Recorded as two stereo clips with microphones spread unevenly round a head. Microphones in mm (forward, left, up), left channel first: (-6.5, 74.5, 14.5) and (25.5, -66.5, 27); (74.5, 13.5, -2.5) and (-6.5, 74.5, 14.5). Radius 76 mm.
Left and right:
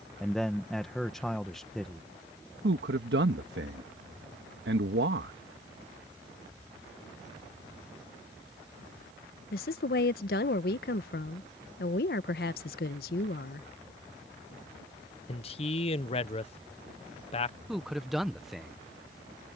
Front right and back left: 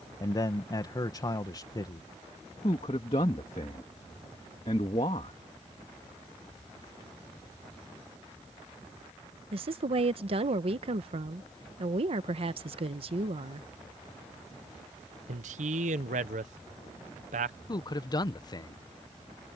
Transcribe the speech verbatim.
and then at her childish pity. Who could have done the thing? And why? This is the way it's done where we come from, and we are perhaps as good as you are. And he and Redruth back. Who could have done the thing?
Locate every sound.
0.2 s a man speaking: 15° left
2.6 s a man speaking: 95° right
9.5 s a woman speaking: 130° left
15.3 s a man speaking: 155° left
17.7 s a man speaking: 10° left